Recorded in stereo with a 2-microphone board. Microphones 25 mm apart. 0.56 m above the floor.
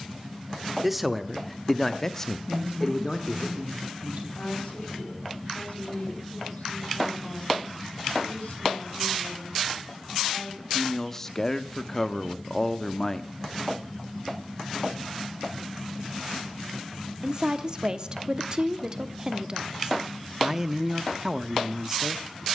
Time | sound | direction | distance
0.8 | a man speaking | 5° right (ahead or behind) | 1.1 m
2.5 | a woman speaking | 65° right (ahead or behind) | 5.5 m
4.3 | a woman speaking | 75° left (ahead or behind) | 4 m
10.6 | a man speaking | 20° left (ahead or behind) | 0.8 m
17.2 | a woman speaking | 30° right (ahead or behind) | 0.9 m
20.4 | a man speaking | 20° right (ahead or behind) | 0.7 m